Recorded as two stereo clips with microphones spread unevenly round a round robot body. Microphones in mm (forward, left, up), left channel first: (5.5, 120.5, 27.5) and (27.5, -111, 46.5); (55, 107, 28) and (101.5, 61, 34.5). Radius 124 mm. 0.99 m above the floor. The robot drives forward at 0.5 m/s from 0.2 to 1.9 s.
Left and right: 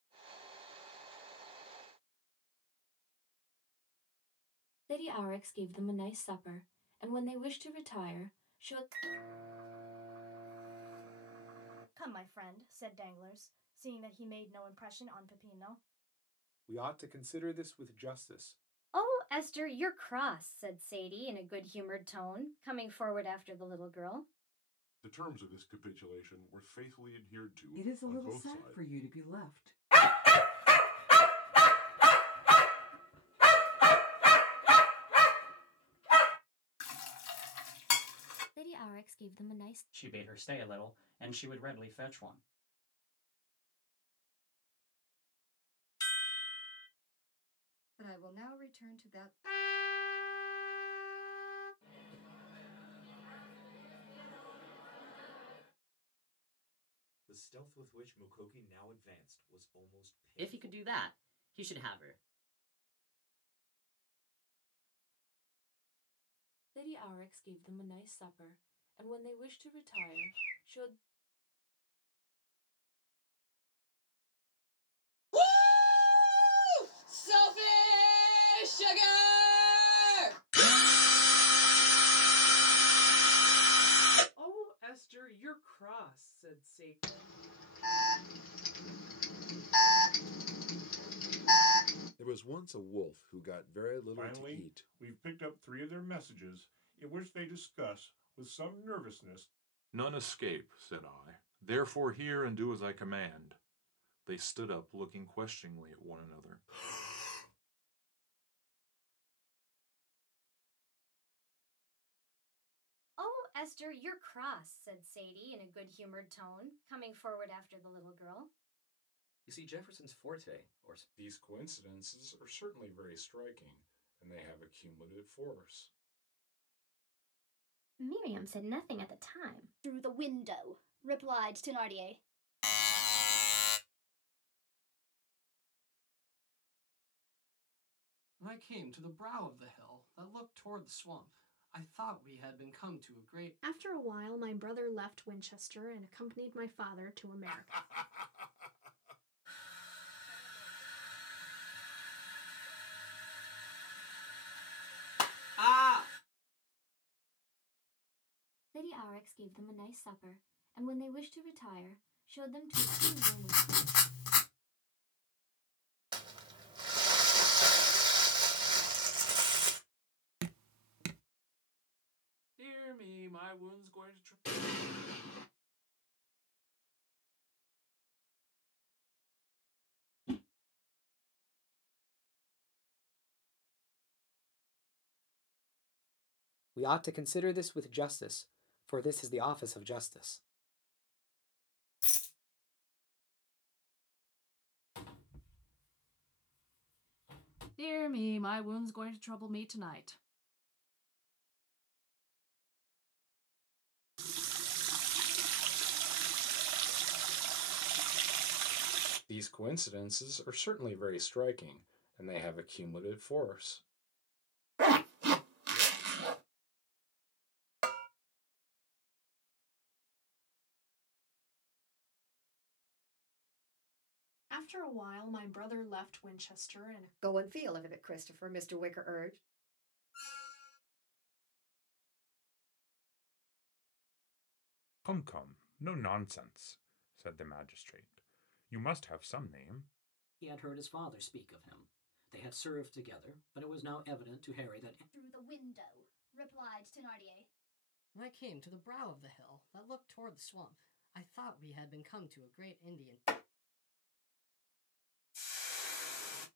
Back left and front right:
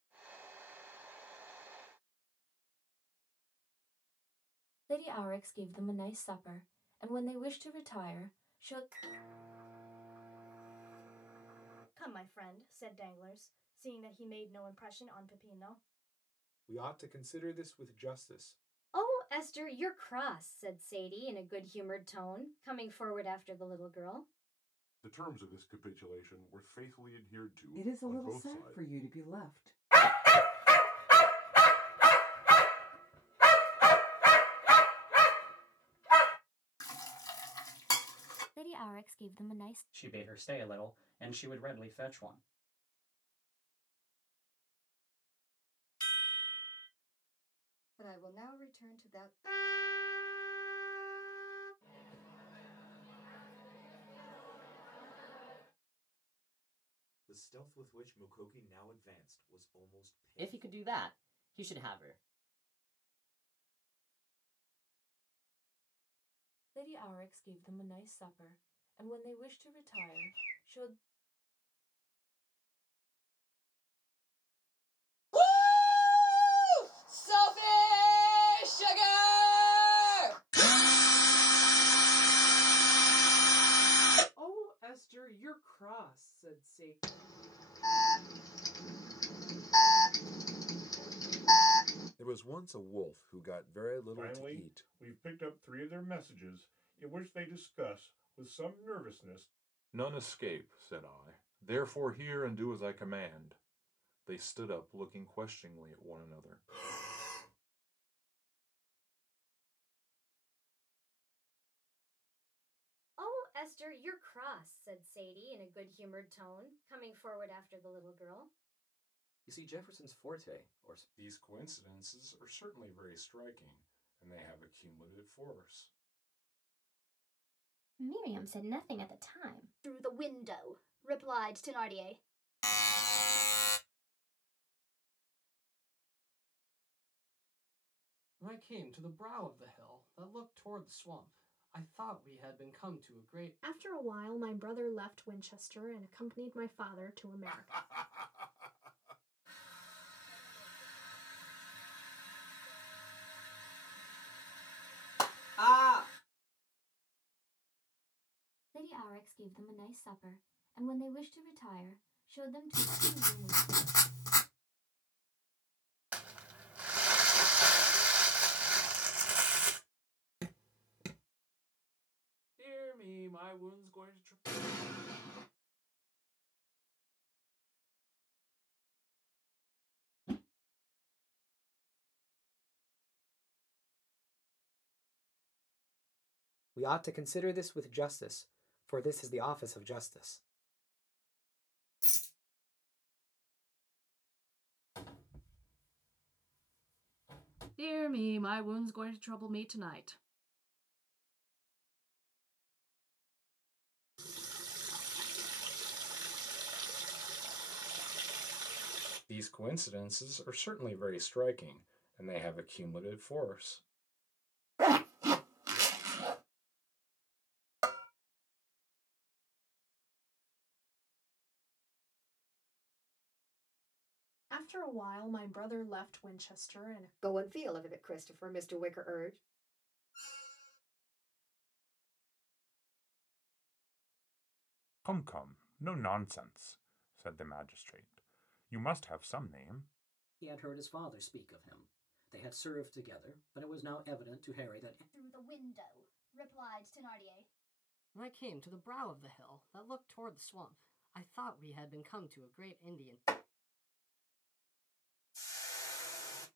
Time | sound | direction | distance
4.9 | a woman speaking | 155° left | 1.9 m
8.9 | a microwave | 115° right | 1.2 m
12.0 | a woman speaking | 160° right | 1.3 m
16.7 | a man speaking | 165° right | 1.1 m
18.9 | a woman speaking | 170° right | 1.1 m
25.0 | a man speaking | 150° left | 3 m
27.8 | a woman speaking | 120° left | 1.4 m
29.9 | a dog barking | 165° left | 1.4 m
36.8 | dishes clattering | 115° left | 0.8 m
38.6 | a woman speaking | 90° left | 0.6 m
39.9 | a man speaking | 170° left | 2 m
46.0 | a chime | 170° left | 1.9 m
48.0 | a woman speaking | 140° left | 2 m
49.4 | a trumpet | 135° left | 3.5 m
51.8 | a microwave | 160° left | 1.4 m
57.3 | a man speaking | 145° left | 2.5 m
60.4 | a man speaking | 60° right | 1.3 m
66.8 | a woman speaking | 160° left | 1.6 m
69.9 | a bird | 145° left | 3 m
75.3 | a shout | 160° left | 1.6 m
80.5 | a drill | 130° left | 1.0 m
84.4 | a woman speaking | 140° left | 2.5 m
87.0 | an alarm | 125° left | 2.5 m
92.2 | a man speaking | 130° left | 0.5 m
94.2 | a man speaking | 115° right | 1.5 m
99.9 | a man speaking | 85° right | 0.9 m
106.7 | breathing | 170° left | 1.9 m
113.2 | a woman speaking | 95° right | 1.3 m
119.5 | a man speaking | 140° left | 2 m
121.2 | a man speaking | 145° left | 3 m
128.0 | a woman speaking | 50° right | 1.1 m
129.8 | a woman speaking | 135° right | 0.7 m
132.6 | a buzzer | 110° left | 0.8 m
138.4 | a man speaking | 105° right | 1.5 m
143.6 | a woman speaking | 80° right | 0.7 m
147.4 | laughter | 150° left | 1.2 m
149.4 | crushing | 170° left | 1.9 m
155.2 | a scream | 155° left | 3 m
158.7 | a woman speaking | 170° left | 1.9 m
162.7 | writing | 125° left | 1.2 m
166.1 | crumpling | 40° right | 0.7 m
170.4 | dripping | 100° right | 0.6 m
172.6 | a woman speaking | 95° right | 1.4 m
174.4 | an explosion | 155° left | 2 m
180.3 | a whoosh | 160° left | 1.2 m
186.8 | a man speaking | 160° left | 0.6 m
192.0 | a rattle | 125° left | 1.8 m
194.9 | a cupboard door | 155° left | 2.5 m
197.8 | a woman speaking | 15° left | 0.8 m
204.2 | a running tap | 75° right | 0.5 m
209.3 | a man speaking | 160° left | 1.0 m
214.8 | a zipper | 50° right | 0.8 m
217.8 | a bell | 35° right | 0.5 m
224.5 | a woman speaking | 155° left | 2.5 m
227.2 | a woman speaking | 140° right | 1.2 m
230.1 | a squeak | 145° left | 2.5 m
235.1 | a man speaking | 105° left | 0.5 m
240.4 | a man speaking | 135° left | 2.5 m
245.1 | a woman speaking | 145° left | 3.5 m
248.2 | a man speaking | 105° left | 0.8 m
253.3 | chopping | 160° left | 2 m
255.3 | frying | 145° left | 2.5 m